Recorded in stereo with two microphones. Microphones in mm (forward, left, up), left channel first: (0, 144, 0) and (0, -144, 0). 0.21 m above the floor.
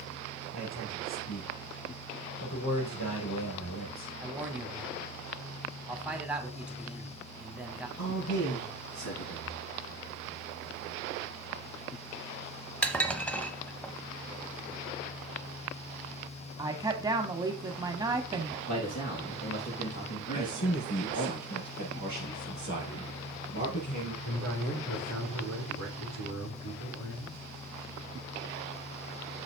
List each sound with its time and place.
0.5 s a man speaking: 60° left (ahead or behind), 5.5 m
4.2 s a man speaking: 5° right (ahead or behind), 1.7 m
8.0 s a man speaking: 70° left (ahead or behind), 5.5 m
12.8 s dishes clattering: 5° left (ahead or behind), 0.8 m
16.6 s a woman speaking: 15° right (ahead or behind), 1.2 m
18.7 s a man speaking: 55° left (ahead or behind), 5 m
20.3 s a man speaking: 70° left (ahead or behind), 5 m
24.2 s a man speaking: 75° left (ahead or behind), 6 m